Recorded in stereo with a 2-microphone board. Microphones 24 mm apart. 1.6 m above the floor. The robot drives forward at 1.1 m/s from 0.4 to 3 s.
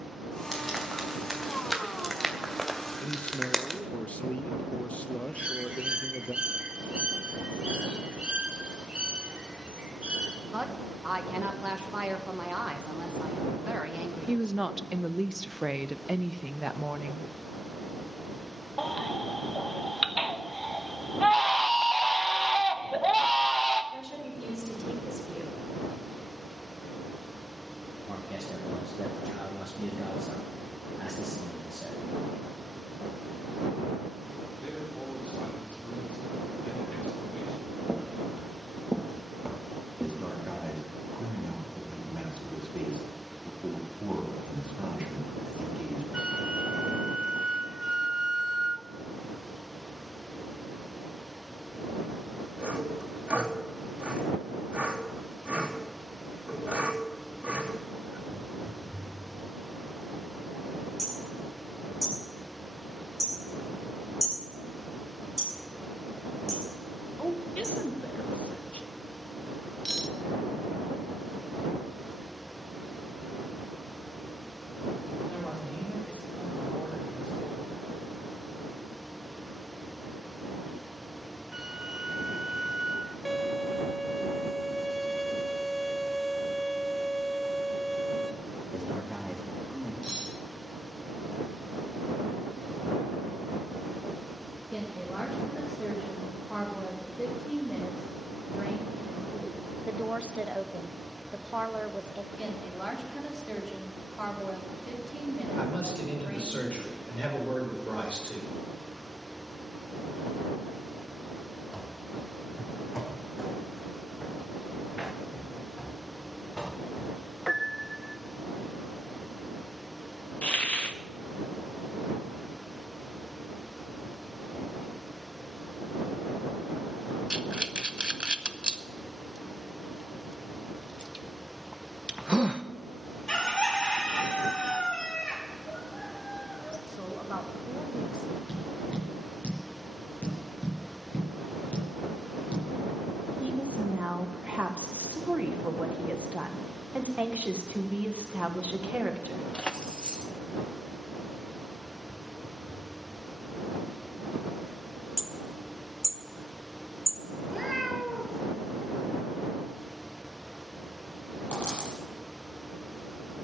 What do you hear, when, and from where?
0.5 s frying: 5° left (ahead or behind), 4 m; by 3.8 s 10° left (ahead or behind), 1.7 m
3.0 s a man speaking: 75° left (ahead or behind), 0.7 m
5.3 s a bird: 60° right (ahead or behind), 2.5 m
10.5 s a woman speaking: 60° right (ahead or behind), 1.6 m
14.3 s a woman speaking: 35° right (ahead or behind), 0.5 m
18.8 s a baby crying: 15° left (ahead or behind), 0.8 m
23.9 s a woman speaking: 10° right (ahead or behind), 4 m
28.1 s a man speaking: 30° left (ahead or behind), 1.5 m
34.6 s a man speaking: 80° left, 5 m
37.9 s footsteps: 50° right (ahead or behind), 2.5 m; by 40.1 s 30° right (ahead or behind), 2.5 m
40.0 s a man speaking: 55° right (ahead or behind), 3.5 m
46.1 s a flute: 45° right (ahead or behind), 0.6 m
52.6 s sawing: 75° right (ahead or behind), 3 m
58.3 s footsteps: 30° left (ahead or behind), 7.5 m; by 59.5 s 25° left (ahead or behind), 6 m
61.0 s hammering: 30° left (ahead or behind), 6 m
67.2 s a woman speaking: 75° left (ahead or behind), 1.3 m
69.8 s cutlery clinking: 35° left (ahead or behind), 0.8 m
75.3 s a man speaking: 75° left (ahead or behind), 5.5 m
81.5 s a flute: 40° right (ahead or behind), 0.7 m
83.2 s a violin: centre (ahead or behind), 0.7 m
88.7 s a man speaking: 30° right (ahead or behind), 3 m
90.0 s cutlery clinking: 40° left (ahead or behind), 5.5 m
94.7 s a woman speaking: 25° left (ahead or behind), 3 m
99.9 s a woman speaking: 55° right (ahead or behind), 0.7 m
102.3 s a woman speaking: 35° left (ahead or behind), 3 m
105.6 s a man speaking: 65° left (ahead or behind), 6 m
111.7 s running footsteps: 10° left (ahead or behind), 2.5 m; by 117.4 s 30° left (ahead or behind), 8.5 m
117.5 s a piano: 10° left (ahead or behind), 0.7 m
120.4 s a hiss: 90° left, 1.0 m
127.3 s breathing: 45° right (ahead or behind), 0.8 m
133.3 s a bird: 40° left (ahead or behind), 1.3 m
136.9 s a woman speaking: 40° right (ahead or behind), 1.8 m
138.5 s tapping: 70° left (ahead or behind), 5.5 m
143.4 s a woman speaking: 85° right, 1.7 m
149.5 s keys jangling: 40° left (ahead or behind), 0.6 m
152.1 s footsteps: 55° left (ahead or behind), 3 m; by 153.3 s 25° left (ahead or behind), 2.5 m
155.2 s hammering: 5° left (ahead or behind), 0.7 m
157.4 s a cat meowing: 5° right (ahead or behind), 4.5 m
161.5 s a dropped coin: 75° left (ahead or behind), 7.5 m